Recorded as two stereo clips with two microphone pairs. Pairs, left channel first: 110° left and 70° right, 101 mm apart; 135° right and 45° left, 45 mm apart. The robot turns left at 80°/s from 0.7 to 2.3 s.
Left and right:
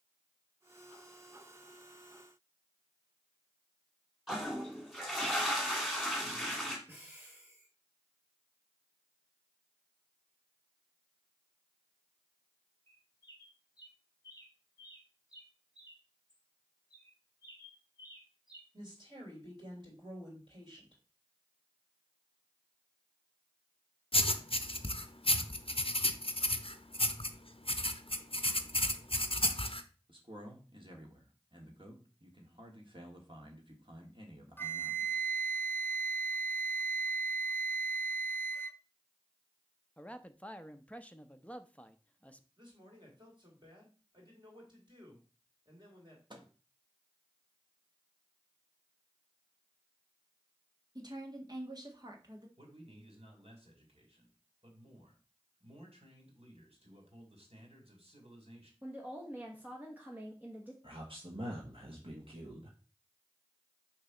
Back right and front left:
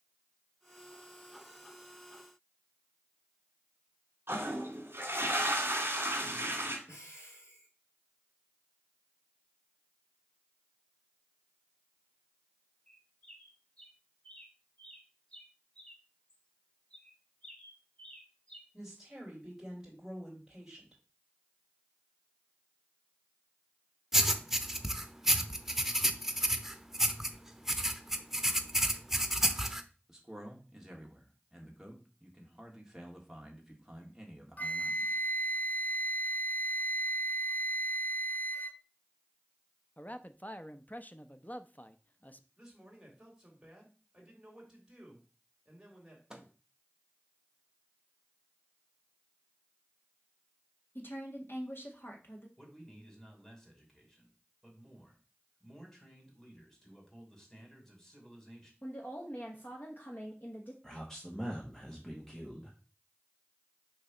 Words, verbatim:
Miss Terry began to grow impatient. The squirrel is everywhere, and the goat you can hardly fail to find if you climb any of the high mountains. A rapid-fire impression of a glove fight. A sp- this morning I felt so bad, I didn't know what to do. And then when that... He turned in anguish of heart toward the... What we need is not less education, but more. More trained leaders to uphold the standards of civilization. When the old man saw them coming in the... Di- Perhaps the man has been killed.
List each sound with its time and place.
4.3 s a toilet flushing: 20° left, 1.8 m
6.9 s breathing: 140° right, 2.5 m
12.9 s a bird: 160° left, 1.8 m
18.7 s a woman speaking: 35° right, 3 m
24.1 s writing: 130° left, 0.6 m
30.1 s a man speaking: 35° right, 1.6 m
34.6 s a flute: 175° left, 0.5 m
40.0 s a man speaking: straight behind, 0.6 m
42.6 s a man speaking: 30° right, 3.5 m
46.3 s a microwave: 30° right, 1.1 m
51.0 s a woman speaking: 115° right, 1.7 m
52.6 s a man speaking: 55° right, 2.5 m
58.8 s a woman speaking: 140° right, 1.2 m
60.8 s a man speaking: 60° right, 1.1 m